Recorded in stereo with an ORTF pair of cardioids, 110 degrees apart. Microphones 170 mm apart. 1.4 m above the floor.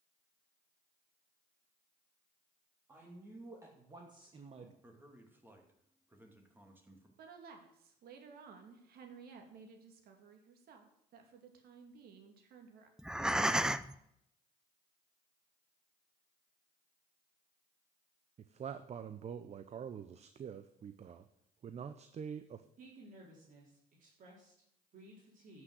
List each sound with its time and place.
2.9 s a man speaking: 10° right, 3.5 m; by 4.7 s 45° right, 1.2 m
4.8 s a man speaking: 10° right, 2.5 m
7.2 s a woman speaking: 70° right, 2.5 m
13.0 s breathing: 5° right, 0.5 m
18.4 s a man speaking: 40° right, 0.7 m
22.8 s a woman speaking: 55° right, 4 m